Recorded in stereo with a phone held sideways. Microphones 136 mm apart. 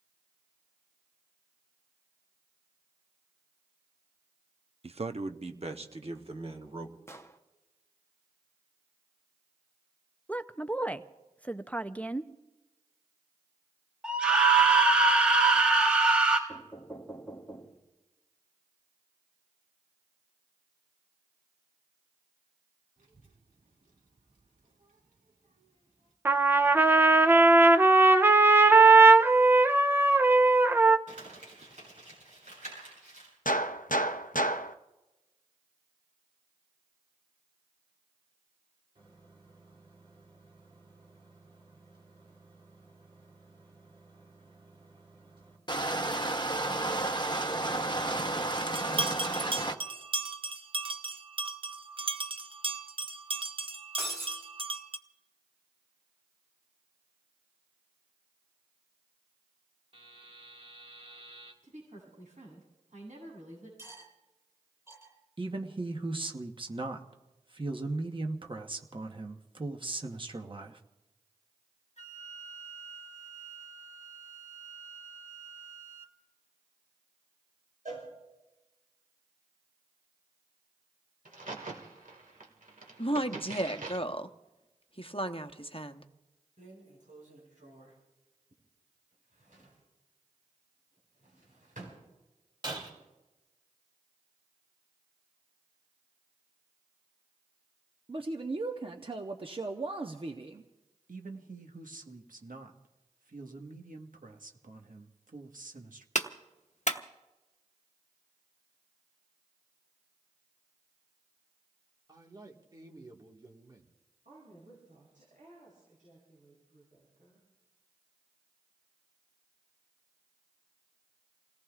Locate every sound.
4.8 s a man speaking: 45° right (ahead or behind), 0.5 m
7.1 s an explosion: 20° left (ahead or behind), 0.9 m
10.3 s a woman speaking: 10° left (ahead or behind), 0.5 m
14.0 s a scream: 10° right (ahead or behind), 3 m
16.5 s knocking: 5° left (ahead or behind), 1.8 m
23.0 s a child speaking: 75° right (ahead or behind), 2.5 m
26.2 s a trumpet: 15° right (ahead or behind), 0.5 m
31.1 s crumpling: 65° right (ahead or behind), 8 m
33.5 s a gunshot: 85° left, 0.6 m
39.0 s a microwave: 40° right (ahead or behind), 3 m
45.7 s crushing: 35° left (ahead or behind), 0.8 m
48.8 s a bell: 40° right (ahead or behind), 0.6 m
54.0 s breaking glass: 20° right (ahead or behind), 4 m
59.9 s a buzzer: 45° right (ahead or behind), 1.9 m
61.6 s a woman speaking: 70° right (ahead or behind), 8 m
63.8 s cutlery clinking: 20° right (ahead or behind), 9.5 m
65.4 s a man speaking: 40° right (ahead or behind), 1.0 m
72.0 s a flute: 55° left (ahead or behind), 0.9 m
77.8 s a cowbell: 75° right (ahead or behind), 7 m
81.2 s a crack: 75° right (ahead or behind), 1.8 m
83.0 s a woman speaking: 45° left (ahead or behind), 0.8 m
86.6 s a drawer: 80° right, 5 m
92.6 s breaking glass: 35° right (ahead or behind), 3 m
98.1 s a man speaking: 40° right (ahead or behind), 0.7 m
101.1 s a man speaking: 85° right, 1.4 m
106.2 s a clap: 60° left (ahead or behind), 0.8 m
112.1 s a man speaking: 30° right (ahead or behind), 1.6 m
114.2 s a woman speaking: 75° right (ahead or behind), 8.5 m